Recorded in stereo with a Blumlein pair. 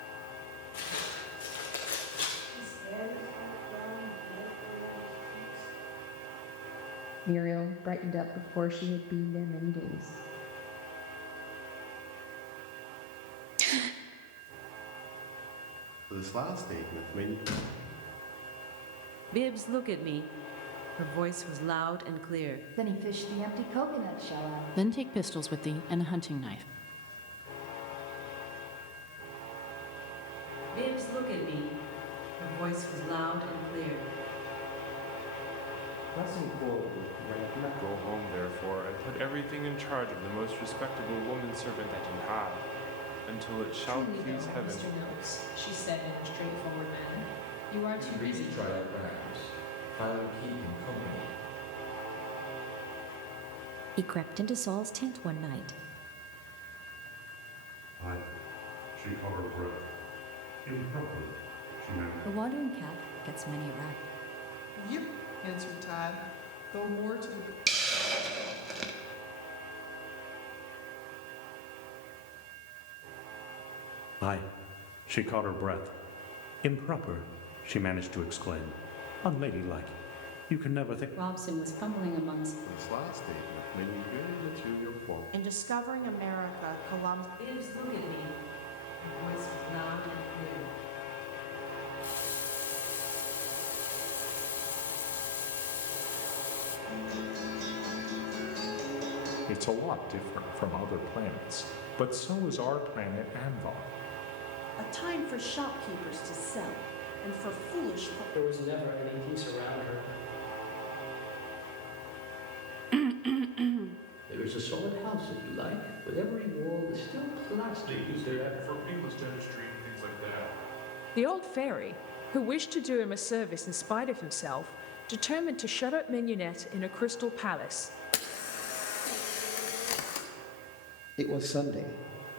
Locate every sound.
0.7 s footsteps: 60° left, 4 m; by 2.4 s 75° left, 3 m
2.5 s a woman speaking: 40° right, 5.5 m
7.3 s a woman speaking: 25° left, 0.8 m
13.6 s a gasp: 55° right, 0.5 m
16.1 s a man speaking: 35° right, 2 m
17.5 s a door slam: 40° left, 3 m
19.3 s a woman speaking: 45° right, 0.7 m
22.8 s a woman speaking: 40° right, 1.8 m
24.8 s a woman speaking: 5° left, 0.5 m
30.7 s a woman speaking: 15° right, 5 m
36.1 s a man speaking: 40° left, 1.8 m
37.8 s a man speaking: 15° right, 1.5 m
43.9 s a woman speaking: 55° left, 2.5 m
48.0 s a man speaking: 10° left, 4 m
54.0 s a woman speaking: 35° right, 0.7 m
58.0 s a man speaking: 30° right, 6 m
62.2 s a woman speaking: 5° right, 1.1 m
64.8 s a woman speaking: 40° left, 1.9 m
67.7 s a hiss: 15° right, 1.2 m
74.2 s a man speaking: 40° left, 1.0 m
81.2 s a woman speaking: 25° right, 1.9 m
82.7 s a man speaking: 55° left, 1.2 m
85.3 s a woman speaking: 55° right, 0.7 m
87.4 s a woman speaking: 50° left, 4 m
92.0 s a running tap: 70° left, 0.8 m
96.9 s a guitar: 25° right, 4.5 m
99.5 s a man speaking: 45° left, 1.1 m
104.8 s a woman speaking: 10° left, 2 m
108.3 s a man speaking: 50° left, 4.5 m
112.9 s throat clearing: 20° right, 0.6 m
114.3 s a man speaking: 10° right, 4 m
117.8 s a man speaking: 40° right, 4 m
121.2 s a man speaking: 30° left, 0.5 m
128.1 s a camera shutter: 50° left, 0.9 m
131.2 s a man speaking: 10° left, 1.8 m